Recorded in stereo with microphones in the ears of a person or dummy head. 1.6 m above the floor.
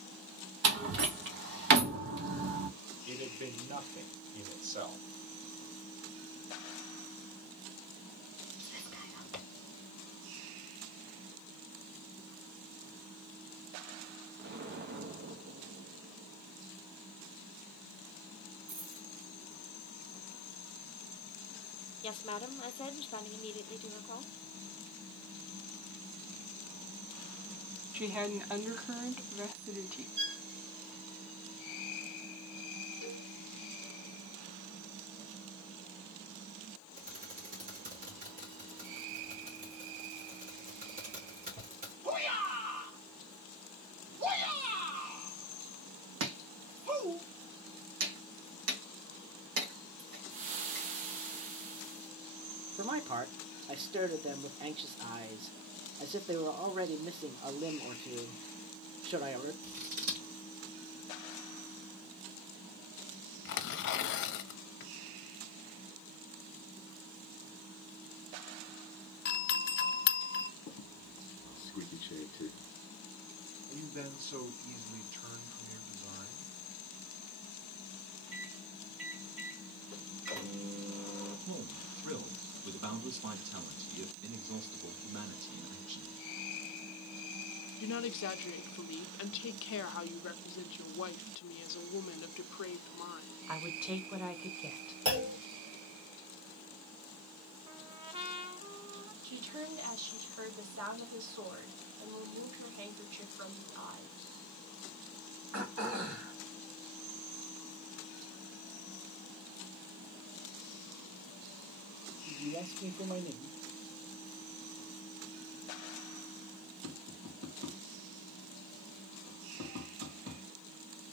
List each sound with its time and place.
0.6 s a door slam: 55° right (ahead or behind), 0.9 m
3.1 s a man speaking: 35° right (ahead or behind), 1.0 m
8.6 s whispering: 65° right (ahead or behind), 2 m
14.4 s an explosion: 55° right (ahead or behind), 0.6 m
18.7 s a dropped coin: 45° right (ahead or behind), 1.2 m
22.0 s a woman speaking: 30° left (ahead or behind), 0.7 m
27.9 s a woman speaking: centre (ahead or behind), 0.5 m
30.2 s a violin: 65° right (ahead or behind), 2.5 m
33.0 s a cowbell: 40° right (ahead or behind), 2.5 m
37.0 s typing on a keyboard: 40° right (ahead or behind), 1.9 m
42.0 s a shout: 45° right (ahead or behind), 2.0 m
46.2 s chopping: 65° right (ahead or behind), 1.7 m
50.3 s frying: 40° right (ahead or behind), 0.5 m
52.8 s a man speaking: 30° right (ahead or behind), 0.8 m
59.6 s scissors: 45° right (ahead or behind), 2 m
63.5 s tearing paper: 60° left (ahead or behind), 0.6 m
69.2 s a doorbell: 45° left (ahead or behind), 1.0 m
70.7 s a squeak: 55° left (ahead or behind), 0.9 m
73.7 s a man speaking: 40° right (ahead or behind), 1.6 m
78.3 s a microwave: 60° right (ahead or behind), 2 m
81.5 s a man speaking: 65° right (ahead or behind), 1.8 m
87.8 s a woman speaking: 65° left (ahead or behind), 0.5 m
93.5 s a woman speaking: 5° right (ahead or behind), 1.2 m
95.0 s a clunk: 60° right (ahead or behind), 2 m
97.7 s a trumpet: 25° right (ahead or behind), 1.0 m
99.2 s a woman speaking: 75° right (ahead or behind), 1.9 m
105.5 s throat clearing: 55° right (ahead or behind), 2.0 m
112.3 s a man speaking: 40° right (ahead or behind), 1.5 m
116.8 s tapping: 50° right (ahead or behind), 1.6 m